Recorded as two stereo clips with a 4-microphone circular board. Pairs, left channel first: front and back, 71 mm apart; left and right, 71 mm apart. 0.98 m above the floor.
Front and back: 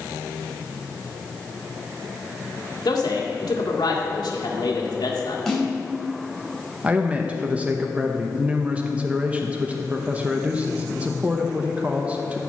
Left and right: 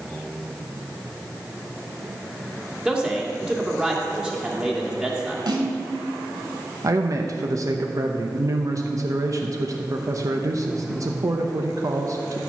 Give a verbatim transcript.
Dosei took up a rifle which she had laid at the bedside. I omit, for the sake of brevity, the numerous considerations which the professor adduces in support of what he calls, to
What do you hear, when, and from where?
2.9 s a man speaking: 15° right, 2.0 m
5.5 s a snare drum: 85° right, 3.5 m
6.8 s a man speaking: 115° right, 0.8 m